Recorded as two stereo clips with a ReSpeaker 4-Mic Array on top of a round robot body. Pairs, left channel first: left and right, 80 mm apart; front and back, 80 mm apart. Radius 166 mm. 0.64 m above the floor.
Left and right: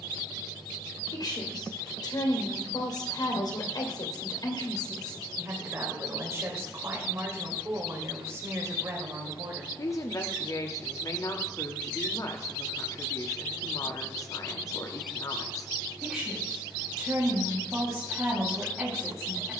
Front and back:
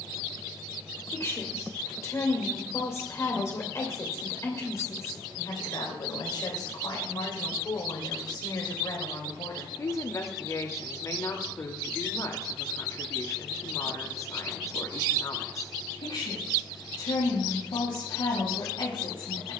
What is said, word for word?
Pictures, turning them false panels were exits and entrances. He hunted out a little and showed us a quiet marginal pool where there were smears of red along the border. These investigations may not prove to be much of a contribution to modern science or economics. Pictures, turning them false panels were exits and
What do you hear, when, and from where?
1.1 s a woman speaking: 55° left, 2.5 m
5.4 s a woman speaking: 35° right, 3 m
9.8 s a woman speaking: 45° left, 1.7 m
16.0 s a woman speaking: 20° right, 4.5 m